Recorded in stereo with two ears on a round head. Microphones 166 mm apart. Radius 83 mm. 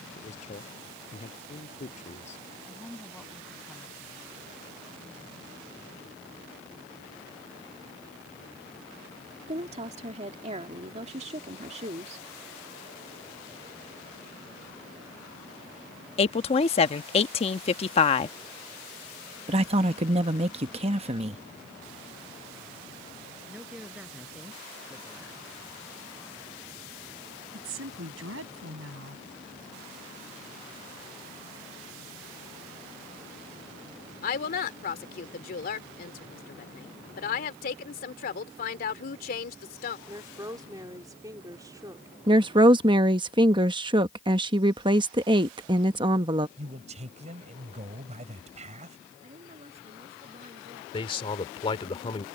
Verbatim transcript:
It was chalk and had three fruit trees. I wonder what was the colour. Billy tossed her head airily, though she shook in her shoes. April twenty-seventh, eighteen fifty-five. But I thought I could never make you care for me. No fear of that, I think. It's simply dreadful now. I will not prosecute the jeweler, answered Mister Redmayne, but I have taken some trouble to find out who changed the stone. Nurse Rosemary's fingers shook. Nurse Rosemary's fingers shook as she replaced the eighth in its envelope. You will take them and go by that path? They saw the plight of the humming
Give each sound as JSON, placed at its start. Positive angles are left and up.
{"t": 0.1, "sound": "a man speaking", "side_deg": 40}
{"t": 2.6, "sound": "a woman speaking", "side_deg": 5}
{"t": 9.5, "sound": "a woman speaking", "side_deg": -35}
{"t": 16.2, "sound": "a woman speaking", "side_deg": 30}
{"t": 19.5, "sound": "a man speaking", "side_deg": -35}
{"t": 23.5, "sound": "a man speaking", "side_deg": -5}
{"t": 27.5, "sound": "a woman speaking", "side_deg": -80}
{"t": 34.2, "sound": "a woman speaking", "side_deg": 55}
{"t": 40.1, "sound": "a woman speaking", "side_deg": -20}
{"t": 42.3, "sound": "a woman speaking", "side_deg": -25}
{"t": 46.6, "sound": "a man speaking", "side_deg": -40}
{"t": 49.2, "sound": "a woman speaking", "side_deg": -35}
{"t": 50.9, "sound": "a man speaking", "side_deg": 30}